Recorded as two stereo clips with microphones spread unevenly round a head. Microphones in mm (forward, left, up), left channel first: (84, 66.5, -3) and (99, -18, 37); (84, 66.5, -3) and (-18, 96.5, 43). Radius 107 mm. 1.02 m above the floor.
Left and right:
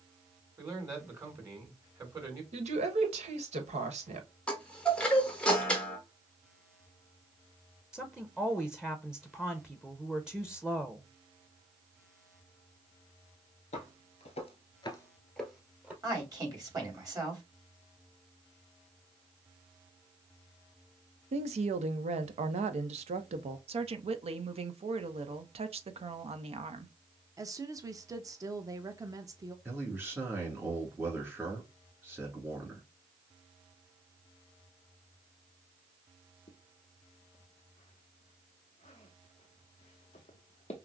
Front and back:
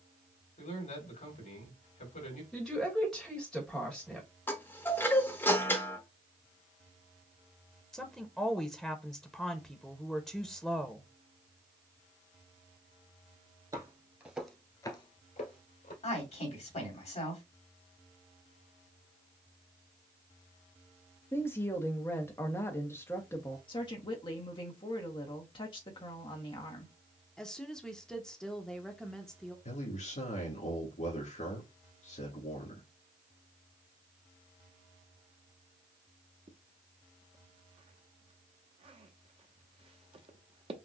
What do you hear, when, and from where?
0.6 s a man speaking: 25° right, 3 m
2.5 s a woman speaking: 95° right, 1.0 m
4.5 s a chime: 130° right, 0.6 m
7.9 s a woman speaking: 35° left, 0.8 m
13.7 s footsteps: 130° left, 1.9 m; by 15.9 s 25° right, 1.8 m
16.0 s a man speaking: 25° right, 3 m
21.3 s a woman speaking: 80° right, 0.6 m
23.7 s a woman speaking: 60° right, 0.7 m
27.4 s a woman speaking: 15° right, 0.8 m
29.6 s a man speaking: 10° right, 2.5 m
36.5 s a zipper: 155° left, 0.7 m